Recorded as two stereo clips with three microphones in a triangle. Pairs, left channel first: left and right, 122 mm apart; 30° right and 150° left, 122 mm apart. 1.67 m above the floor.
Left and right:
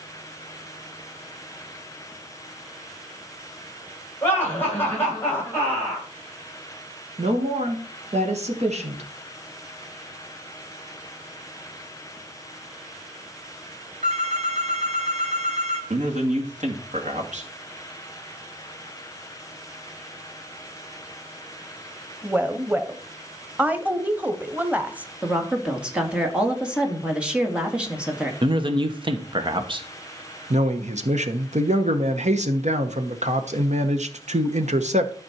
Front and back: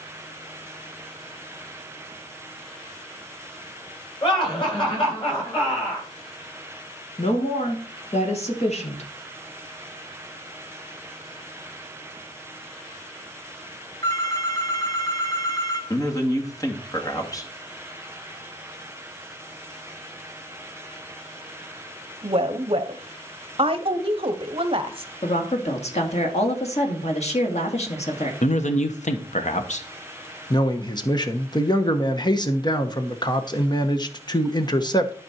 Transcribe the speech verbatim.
No more. That is sufficient. Sooner than you think, perhaps. Well, well. I only hope it will last. The Rockerbilts got there all of a sudden by the sheer lavishness of their... Sooner than you think, perhaps. Knowing his mission, the younger man hastened down from the copse and managed to intercept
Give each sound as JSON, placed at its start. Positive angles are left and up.
{"t": 4.2, "sound": "laughter", "azimuth_deg": 15, "distance_m": 8.0}
{"t": 7.2, "sound": "a woman speaking", "azimuth_deg": -60, "distance_m": 2.5}
{"t": 14.0, "sound": "a phone ringing", "azimuth_deg": -90, "distance_m": 2.5}
{"t": 15.9, "sound": "a man speaking", "azimuth_deg": -90, "distance_m": 2.5}
{"t": 22.2, "sound": "a woman speaking", "azimuth_deg": -165, "distance_m": 1.1}
{"t": 25.2, "sound": "a woman speaking", "azimuth_deg": -10, "distance_m": 2.0}
{"t": 28.4, "sound": "a man speaking", "azimuth_deg": -40, "distance_m": 1.2}
{"t": 30.5, "sound": "a man speaking", "azimuth_deg": -85, "distance_m": 1.2}